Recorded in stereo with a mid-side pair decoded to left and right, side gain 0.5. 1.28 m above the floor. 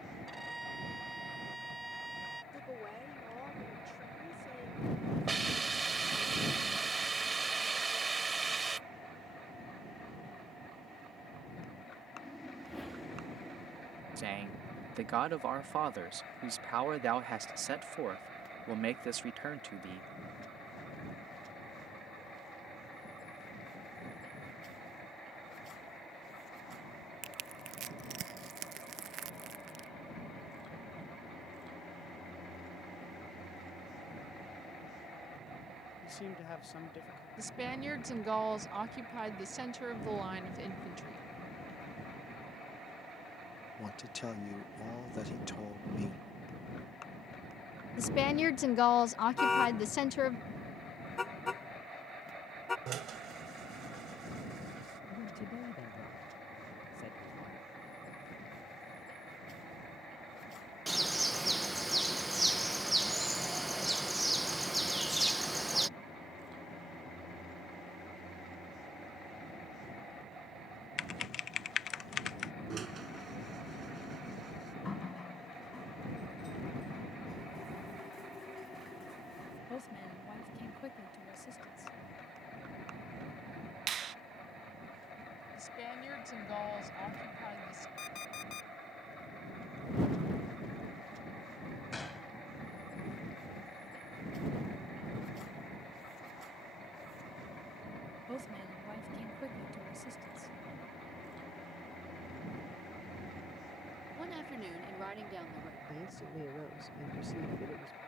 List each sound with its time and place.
0.3 s a violin: 10° right
2.5 s a woman speaking: 20° left
5.3 s a hiss: 30° right
12.2 s a whoosh: straight ahead
14.2 s a man speaking: 65° right
27.2 s crushing: 65° right
36.0 s a man speaking: 55° left
37.4 s a woman speaking: 25° right
43.8 s a man speaking: 30° left
48.0 s a woman speaking: 65° left
49.4 s a car horn: 25° left
52.9 s a drill: 60° right
55.1 s a man speaking: 65° left
60.9 s a bird: 10° right
71.0 s typing on a keyboard: 50° left
72.7 s a drill: 45° right
74.8 s a running tap: 30° left
79.7 s a woman speaking: 40° left
83.9 s a finger snap: 50° right
85.5 s a woman speaking: 55° left
88.0 s an alarm clock: 65° left
91.9 s a gunshot: 20° left
98.3 s a woman speaking: 20° right
104.2 s a woman speaking: 20° right
105.9 s a man speaking: 10° right